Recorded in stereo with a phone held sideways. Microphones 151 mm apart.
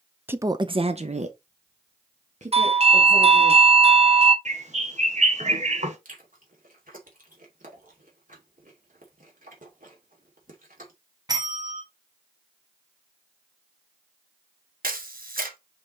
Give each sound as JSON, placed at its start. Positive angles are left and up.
{"t": 0.3, "sound": "a woman speaking", "side_deg": -10, "distance_m": 0.6}
{"t": 2.5, "sound": "a doorbell", "side_deg": -40, "distance_m": 0.9}
{"t": 4.5, "sound": "a bird", "side_deg": -50, "distance_m": 1.6}
{"t": 6.0, "sound": "chewing", "side_deg": -65, "distance_m": 2.5}
{"t": 11.3, "sound": "a bell", "side_deg": -25, "distance_m": 1.7}
{"t": 14.8, "sound": "a camera shutter", "side_deg": -70, "distance_m": 1.4}